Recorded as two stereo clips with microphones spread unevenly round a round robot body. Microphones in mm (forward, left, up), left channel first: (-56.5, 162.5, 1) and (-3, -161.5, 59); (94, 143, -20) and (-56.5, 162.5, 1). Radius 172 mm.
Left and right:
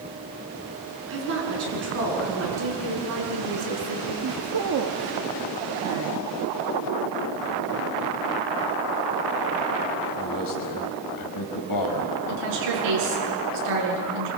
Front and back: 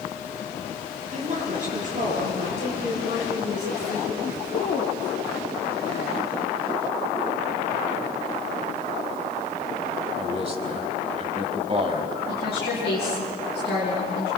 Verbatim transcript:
I've not much control over my taking my music before. Who is there? Open up the bar. They touched your face. Started.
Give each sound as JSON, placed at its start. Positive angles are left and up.
{"t": 1.1, "sound": "a woman speaking", "azimuth_deg": -130, "distance_m": 8.0}
{"t": 2.6, "sound": "a woman speaking", "azimuth_deg": -40, "distance_m": 6.5}
{"t": 4.2, "sound": "a woman speaking", "azimuth_deg": -35, "distance_m": 1.0}
{"t": 10.2, "sound": "a man speaking", "azimuth_deg": 120, "distance_m": 5.0}
{"t": 12.3, "sound": "a woman speaking", "azimuth_deg": -60, "distance_m": 9.0}